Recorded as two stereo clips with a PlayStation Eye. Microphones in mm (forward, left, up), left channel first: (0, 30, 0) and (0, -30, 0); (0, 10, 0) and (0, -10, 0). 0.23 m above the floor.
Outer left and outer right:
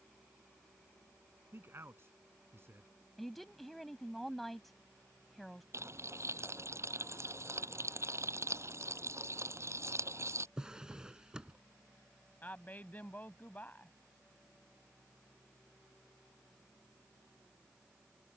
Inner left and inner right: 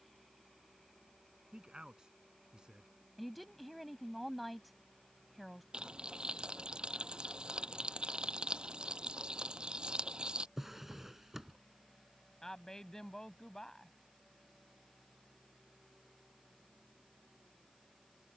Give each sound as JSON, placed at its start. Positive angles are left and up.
{"t": 1.5, "sound": "a man speaking", "side_deg": -40}
{"t": 3.2, "sound": "a woman speaking", "side_deg": 5}
{"t": 5.7, "sound": "frying", "side_deg": -50}
{"t": 10.6, "sound": "a drawer", "side_deg": -10}
{"t": 12.4, "sound": "a woman speaking", "side_deg": 30}